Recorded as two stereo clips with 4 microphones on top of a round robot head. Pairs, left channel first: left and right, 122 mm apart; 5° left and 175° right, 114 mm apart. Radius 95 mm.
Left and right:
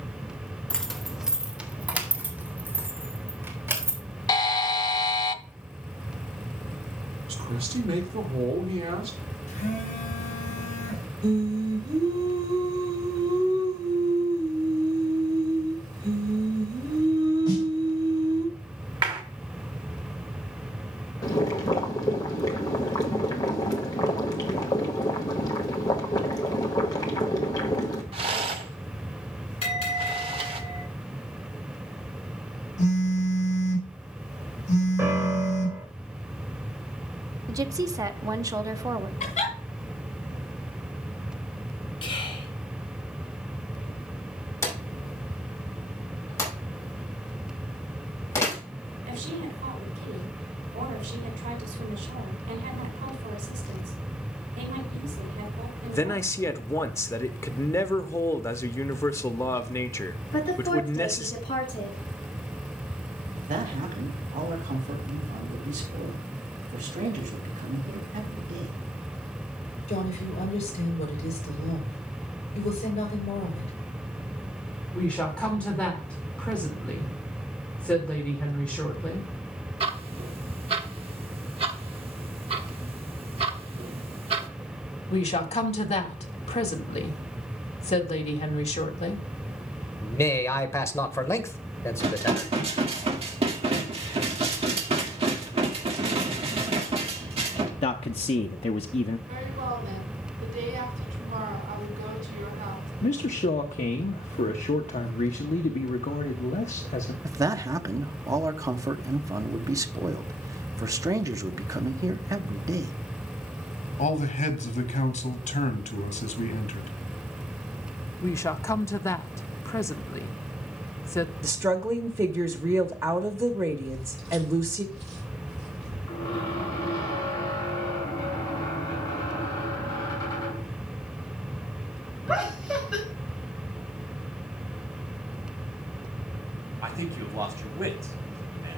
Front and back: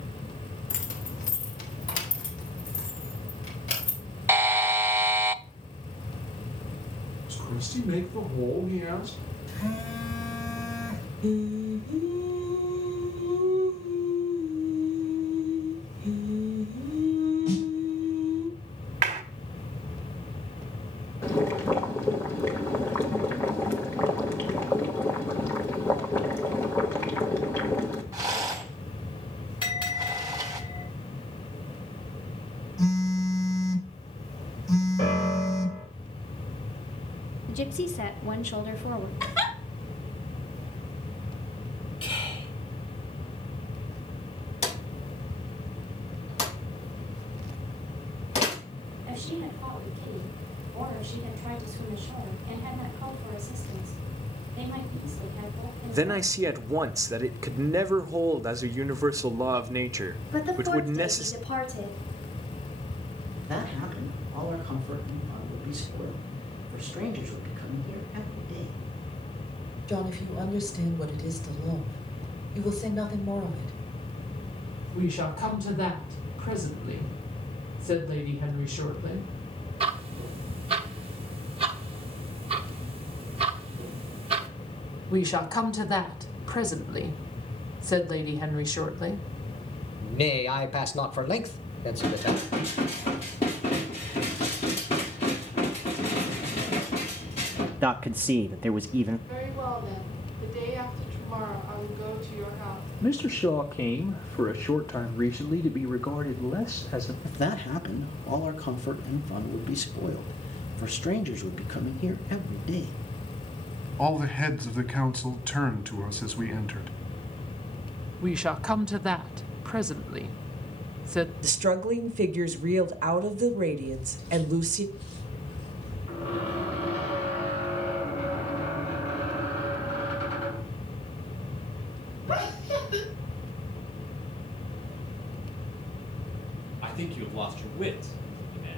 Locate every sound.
0.7 s keys jangling: 10° left, 0.8 m; by 4.0 s 20° right, 4 m
4.3 s a buzzer: 125° left, 0.7 m
7.3 s a man speaking: 50° right, 2 m
9.5 s a phone buzzing: 65° left, 6.5 m
11.2 s singing: 35° right, 4 m
17.5 s a snare drum: 35° left, 5.5 m
19.0 s a clap: 150° right, 1.0 m
21.2 s boiling: 55° left, 1.1 m
28.1 s a rattle: 115° right, 0.7 m
29.6 s a bell: 50° left, 6.5 m
32.8 s a phone buzzing: 65° left, 5.5 m
35.0 s a piano: 20° right, 3.5 m
37.5 s a woman speaking: 25° right, 1.0 m
39.2 s a giggle: 70° left, 3.5 m
42.0 s whispering: 45° left, 3.5 m
44.6 s a drawer: 25° left, 5.5 m
49.1 s a woman speaking: 105° right, 4.5 m
55.9 s a man speaking: 140° left, 0.7 m
60.3 s a woman speaking: 40° left, 6.5 m
63.3 s a man speaking: 90° right, 4.5 m
69.9 s a woman speaking: 60° left, 6 m
74.9 s a woman speaking: 10° left, 2.5 m
79.8 s ticking: 135° right, 1.0 m
85.1 s a woman speaking: 55° left, 1.9 m
90.0 s a man speaking: 25° left, 1.5 m
92.0 s dishes clattering: 50° right, 2.0 m
97.8 s a man speaking: 110° left, 0.6 m
99.3 s a woman speaking: 85° right, 5 m
103.0 s a man speaking: 70° left, 0.9 m
107.2 s a man speaking: 25° right, 1.0 m
114.0 s a man speaking: 85° left, 2 m
118.2 s a woman speaking: 110° left, 0.5 m
121.4 s a woman speaking: 165° right, 0.8 m
123.8 s footsteps: 55° right, 2.5 m; by 126.0 s 60° right, 3.5 m
126.1 s a squeak: 30° left, 6 m
132.3 s laughter: 5° right, 3.5 m
136.8 s a man speaking: 25° right, 3.5 m